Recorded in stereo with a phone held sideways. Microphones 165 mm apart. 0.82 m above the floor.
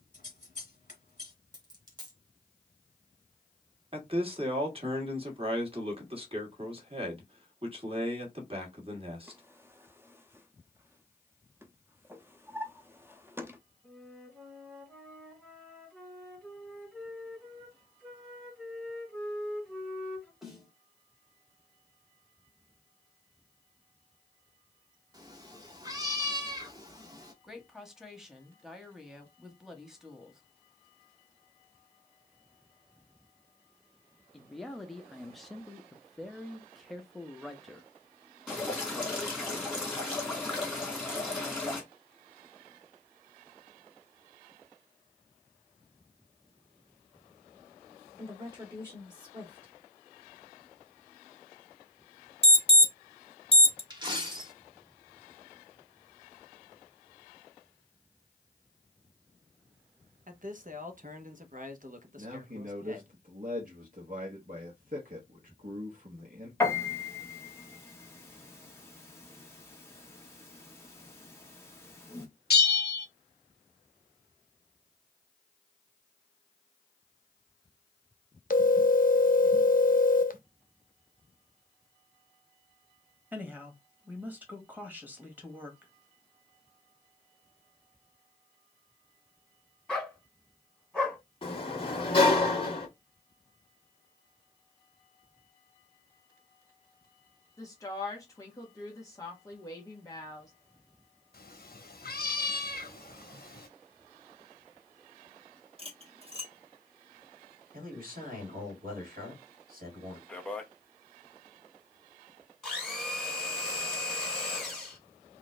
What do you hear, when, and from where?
0.1 s scissors: 55° left (ahead or behind), 1.6 m
1.5 s a dropped coin: 25° right (ahead or behind), 1.3 m
3.9 s a man speaking: 35° right (ahead or behind), 1.4 m
9.3 s a drawer: 15° right (ahead or behind), 0.6 m
13.8 s a flute: 5° left (ahead or behind), 2 m
20.4 s a snare drum: centre (ahead or behind), 1.3 m
25.1 s a cat meowing: 20° right (ahead or behind), 1.0 m
27.4 s a woman speaking: 5° right (ahead or behind), 1.1 m
34.3 s a man speaking: centre (ahead or behind), 0.5 m
38.5 s dripping: 5° right (ahead or behind), 1.5 m
48.2 s a woman speaking: 25° right (ahead or behind), 1.2 m
52.4 s an alarm: 35° left (ahead or behind), 1.4 m
53.9 s a dropped coin: 25° right (ahead or behind), 1.0 m
60.3 s a man speaking: 55° right (ahead or behind), 0.8 m
62.2 s a man speaking: 60° right (ahead or behind), 1.0 m
66.6 s a piano: 15° left (ahead or behind), 1.2 m
72.5 s a bell: 75° left (ahead or behind), 0.5 m
78.5 s a phone ringing: 60° left (ahead or behind), 0.6 m
83.3 s a woman speaking: 10° right (ahead or behind), 1.5 m
89.9 s a dog barking: 5° left (ahead or behind), 2 m
91.4 s a sliding door: 30° left (ahead or behind), 1.5 m
97.6 s a woman speaking: 20° left (ahead or behind), 1.3 m
101.3 s a cat meowing: 70° left (ahead or behind), 0.7 m
105.8 s cutlery clinking: 35° right (ahead or behind), 1.1 m
107.7 s a man speaking: 60° right (ahead or behind), 2 m
110.3 s a man speaking: 5° left (ahead or behind), 0.8 m
112.6 s a blender: centre (ahead or behind), 2 m